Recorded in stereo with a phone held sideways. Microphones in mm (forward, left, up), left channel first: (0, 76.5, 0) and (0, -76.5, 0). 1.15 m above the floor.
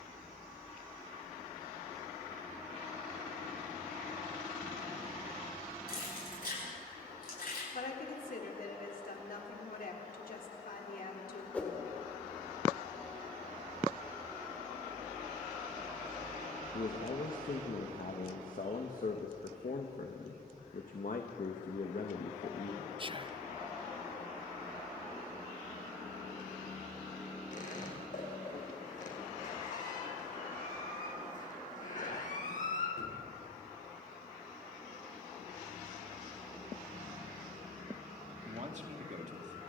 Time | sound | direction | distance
5.9 | keys jangling | 75° left (ahead or behind) | 9 m
7.7 | a woman speaking | 65° left (ahead or behind) | 3.5 m
11.5 | a whoosh | 10° left (ahead or behind) | 2.5 m
16.7 | a man speaking | 65° left (ahead or behind) | 1.4 m
23.0 | whispering | 35° right (ahead or behind) | 0.7 m
27.5 | a squeak | 55° left (ahead or behind) | 4 m
33.0 | a gunshot | 80° left | 3.5 m
38.5 | a man speaking | 50° right (ahead or behind) | 2 m